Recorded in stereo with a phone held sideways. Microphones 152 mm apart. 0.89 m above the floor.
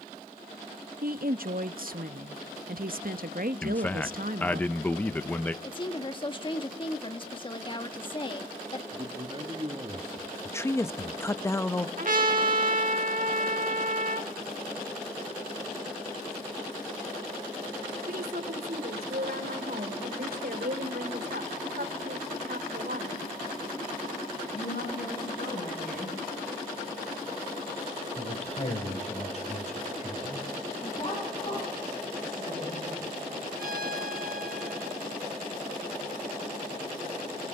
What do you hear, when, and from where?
1.0 s a woman speaking: 65° right (ahead or behind), 0.8 m
3.6 s a man speaking: 10° left (ahead or behind), 0.8 m
5.6 s a woman speaking: 30° left (ahead or behind), 1.5 m
8.9 s a man speaking: 35° right (ahead or behind), 1.9 m
10.4 s a man speaking: 15° left (ahead or behind), 0.7 m
12.0 s a trumpet: 55° right (ahead or behind), 1.7 m
18.1 s a woman speaking: 80° right, 3.5 m
24.5 s a woman speaking: 70° left (ahead or behind), 8.5 m
28.1 s a man speaking: 45° left (ahead or behind), 4 m
30.8 s a woman speaking: 35° left (ahead or behind), 8 m
33.6 s a violin: 65° right (ahead or behind), 1.1 m